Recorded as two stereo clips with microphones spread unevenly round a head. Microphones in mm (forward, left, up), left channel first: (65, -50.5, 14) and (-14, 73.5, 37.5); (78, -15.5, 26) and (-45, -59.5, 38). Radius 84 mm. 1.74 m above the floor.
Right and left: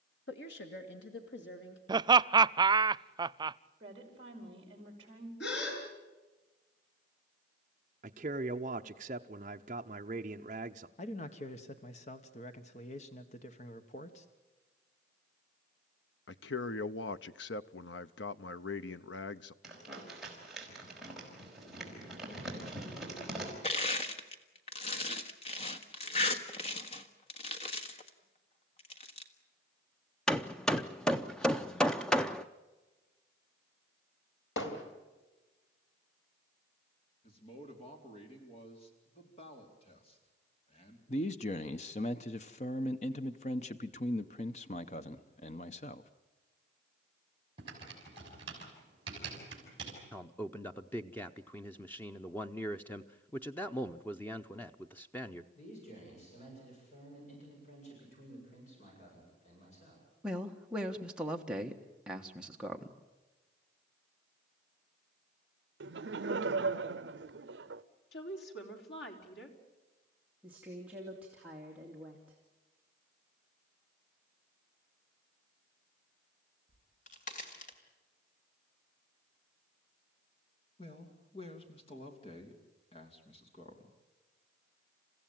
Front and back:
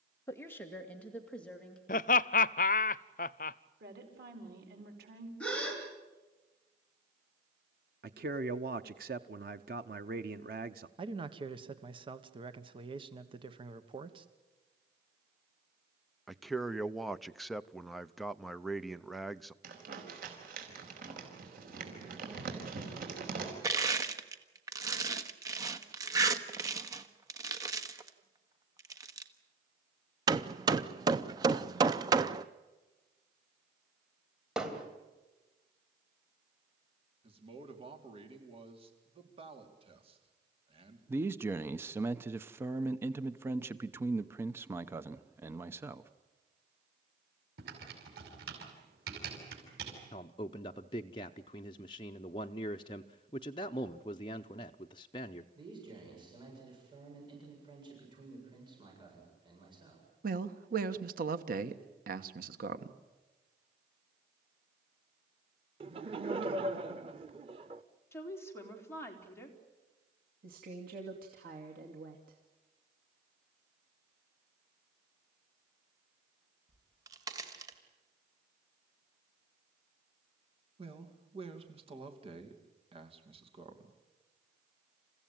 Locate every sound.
0.3 s a woman speaking: 55° right, 1.5 m; by 1.8 s 65° right, 3.5 m
1.9 s laughter: 60° left, 0.5 m
3.8 s a woman speaking: 175° right, 5 m
5.4 s a gasp: 65° right, 6.5 m
8.0 s a man speaking: 165° left, 0.7 m
11.0 s a man speaking: 110° right, 1.3 m
16.3 s a man speaking: 70° right, 0.8 m
19.6 s crumpling: 150° right, 5 m
23.6 s crushing: 110° right, 1.3 m
30.3 s hammering: 155° right, 0.6 m
34.6 s hammering: 80° right, 3 m
37.2 s a man speaking: 115° right, 4 m
41.1 s a man speaking: 100° right, 0.7 m
47.6 s typing on a keyboard: straight behind, 6 m
50.1 s a man speaking: 25° left, 0.5 m
55.5 s a man speaking: 105° right, 8 m
60.2 s a man speaking: 155° right, 1.3 m
65.8 s laughter: 140° left, 0.8 m
68.1 s a woman speaking: 55° right, 4.5 m
70.4 s a woman speaking: 155° right, 2.5 m
76.7 s a crack: 105° right, 2.5 m
80.8 s a man speaking: 115° right, 3 m